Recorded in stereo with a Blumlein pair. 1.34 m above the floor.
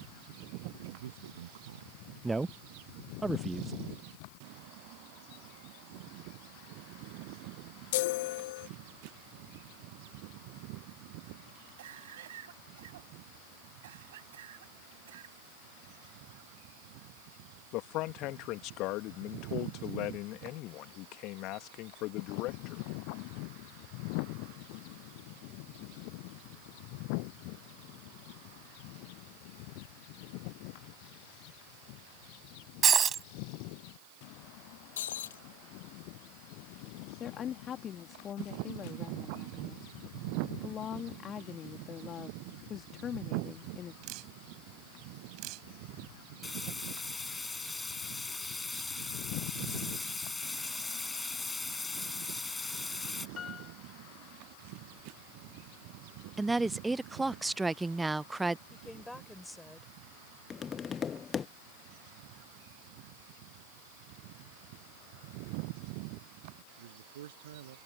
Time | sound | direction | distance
0.8 | a man speaking | 60° right | ?
2.2 | a man speaking | 10° right | ?
7.9 | a chime | 50° left | ?
11.8 | a cough | 60° right | ?
17.7 | a man speaking | 40° left | ?
32.8 | breaking glass | 20° right | ?
35.0 | breaking glass | 60° left | ?
37.2 | a woman speaking | 25° left | ?
44.0 | dripping | 40° right | ?
46.4 | frying | 10° left | ?
53.4 | a piano | 25° left | ?
56.4 | a woman speaking | 5° right | ?
58.7 | a woman speaking | 5° left | ?
60.5 | tapping | 20° left | ?
66.8 | a man speaking | 60° right | ?